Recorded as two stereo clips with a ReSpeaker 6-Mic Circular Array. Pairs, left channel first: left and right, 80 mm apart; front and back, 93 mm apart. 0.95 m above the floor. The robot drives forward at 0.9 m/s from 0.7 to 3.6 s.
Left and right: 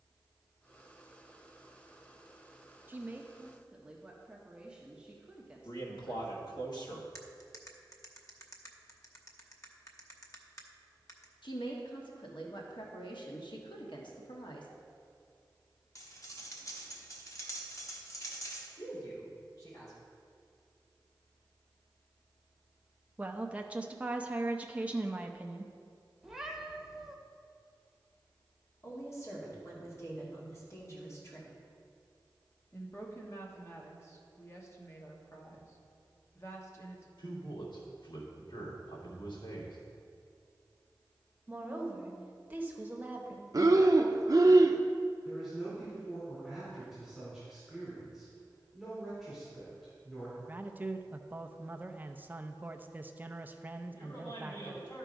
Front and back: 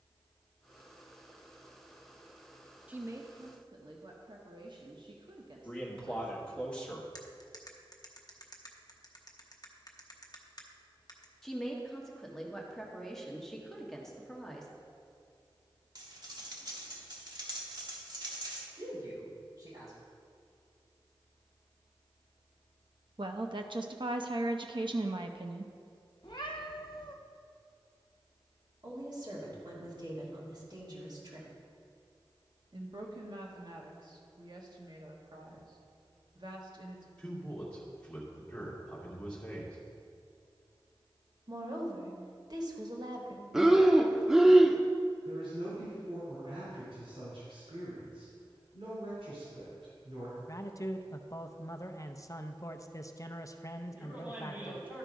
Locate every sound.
2.9 s a woman speaking: 120° right, 0.5 m; by 6.3 s 165° right, 0.9 m
5.7 s a man speaking: 80° left, 1.6 m
7.2 s cutlery clinking: 45° left, 0.9 m
11.4 s a woman speaking: 85° left, 1.4 m
15.9 s cutlery clinking: 135° left, 1.2 m
18.8 s a man speaking: 130° left, 3.5 m
23.2 s a woman speaking: 160° right, 0.6 m
26.2 s a cat meowing: 5° right, 1.0 m
28.8 s a woman speaking: 145° left, 2.5 m
32.7 s a woman speaking: 145° left, 1.5 m
37.2 s a man speaking: 80° left, 2.5 m
41.5 s a woman speaking: 155° right, 1.3 m
43.5 s breathing: 95° right, 0.6 m
45.2 s a man speaking: 175° right, 3.5 m
50.4 s a man speaking: 30° right, 0.5 m
54.0 s a man speaking: 105° left, 3.5 m